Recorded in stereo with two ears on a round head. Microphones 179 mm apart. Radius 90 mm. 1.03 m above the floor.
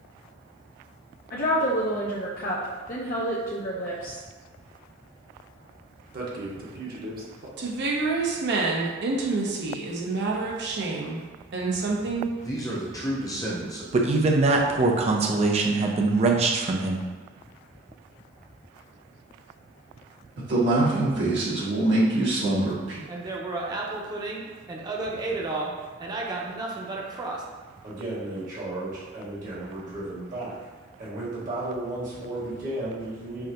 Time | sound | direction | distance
1.3 | a woman speaking | 45° left (ahead or behind) | 0.6 m
6.1 | a man speaking | 50° right (ahead or behind) | 1.0 m
7.6 | a woman speaking | 55° right (ahead or behind) | 0.9 m
12.4 | a man speaking | 20° left (ahead or behind) | 0.7 m
13.9 | a man speaking | 30° right (ahead or behind) | 0.6 m
20.4 | a man speaking | 60° right (ahead or behind) | 1.7 m
23.1 | a man speaking | 20° right (ahead or behind) | 0.7 m
27.8 | a man speaking | 40° right (ahead or behind) | 1.7 m